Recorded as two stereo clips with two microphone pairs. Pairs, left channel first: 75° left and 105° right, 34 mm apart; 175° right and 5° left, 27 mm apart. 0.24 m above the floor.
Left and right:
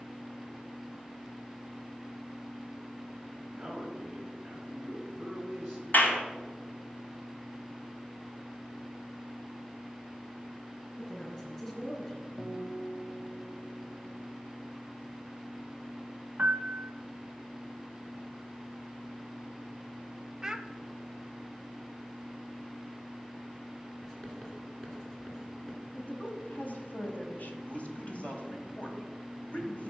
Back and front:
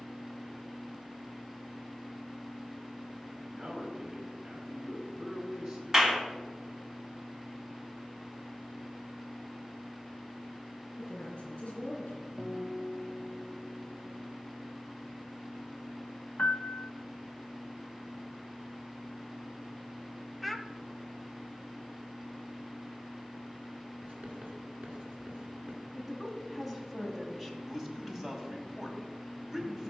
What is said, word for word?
This book has further issues. Was good as often important. Written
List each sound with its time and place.
3.5 s a man speaking: 15° right, 2.5 m
5.9 s a clap: 70° left, 1.5 m
11.0 s a woman speaking: 145° left, 4 m
12.4 s a guitar: 5° left, 1.0 m
16.4 s a piano: 145° right, 0.6 m
20.4 s a child speaking: 75° right, 0.5 m
24.0 s writing: 10° right, 2 m
25.9 s a woman speaking: 80° left, 1.4 m
27.7 s a man speaking: 65° left, 1.6 m